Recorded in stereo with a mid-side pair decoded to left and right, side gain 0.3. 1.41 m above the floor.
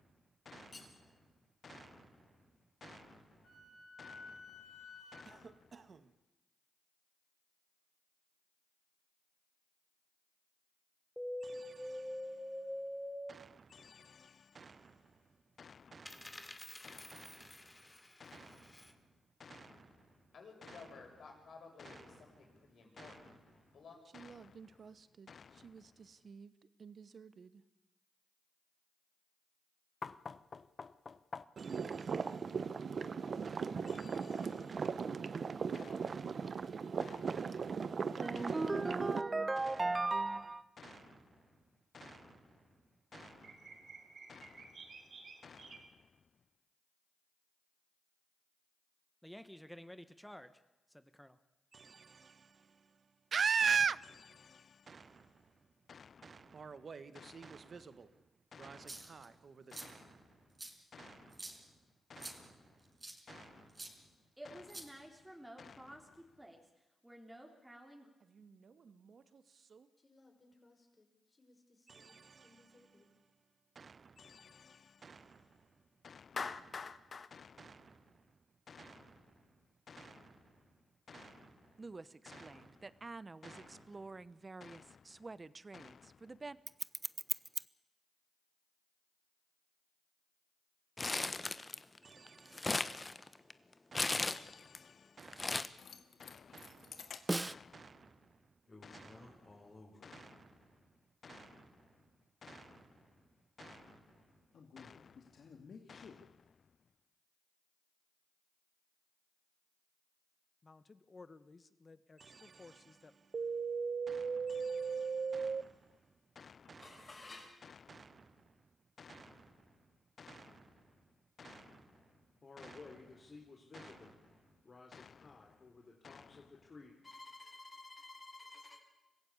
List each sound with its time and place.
0.7 s cutlery clinking: 35° left, 6.5 m
3.4 s a flute: 70° left, 7 m
5.2 s a cough: 60° right, 1.3 m
11.2 s an alarm: straight ahead, 4 m
16.1 s a dropped coin: 15° left, 2.5 m
20.3 s a woman speaking: 65° left, 7.5 m
24.1 s a woman speaking: 60° right, 1.2 m
30.0 s knocking: 45° left, 0.8 m
31.6 s boiling: 60° right, 0.9 m
38.2 s a ringtone: 30° right, 1.0 m
43.4 s a bird: 65° right, 3.5 m
49.2 s a man speaking: straight ahead, 1.3 m
53.3 s a scream: 60° right, 0.5 m
56.5 s a man speaking: 60° right, 1.6 m
58.9 s a dropped coin: 30° right, 3.5 m
64.4 s a woman speaking: 15° right, 3.5 m
68.2 s a woman speaking: 65° right, 1.6 m
70.0 s a woman speaking: 30° left, 6 m
76.4 s a clap: 50° left, 1.2 m
81.8 s a woman speaking: 35° right, 0.9 m
86.7 s scissors: 35° right, 0.6 m
91.0 s crumpling: 25° left, 1.1 m
95.8 s keys jangling: 70° left, 1.8 m
97.3 s a snare drum: 25° right, 0.6 m
98.7 s a man speaking: 30° left, 6.5 m
104.5 s a man speaking: 65° left, 2.5 m
110.6 s a woman speaking: 35° left, 1.5 m
113.3 s an alarm: 55° right, 0.6 m
116.8 s dishes clattering: 40° left, 7.5 m
122.4 s a man speaking: 40° left, 3.5 m
127.0 s a violin: 25° left, 4.5 m